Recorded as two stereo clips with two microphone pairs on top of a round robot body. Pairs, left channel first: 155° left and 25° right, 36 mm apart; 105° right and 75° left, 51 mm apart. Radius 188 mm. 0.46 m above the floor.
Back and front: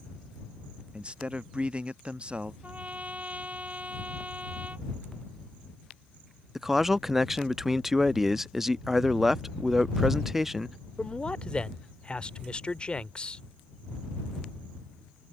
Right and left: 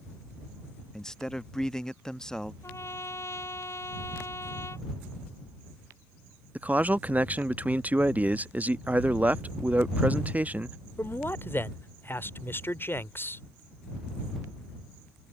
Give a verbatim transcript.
instead of breathing it themselves. The causal connection between two ideas is either left without presentation. From what, then? Asked Mister Jenks.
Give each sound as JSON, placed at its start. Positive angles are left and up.
{"t": 0.9, "sound": "a man speaking", "azimuth_deg": -30}
{"t": 2.6, "sound": "a trumpet", "azimuth_deg": -75}
{"t": 6.5, "sound": "a man speaking", "azimuth_deg": 40}
{"t": 11.0, "sound": "a man speaking", "azimuth_deg": -145}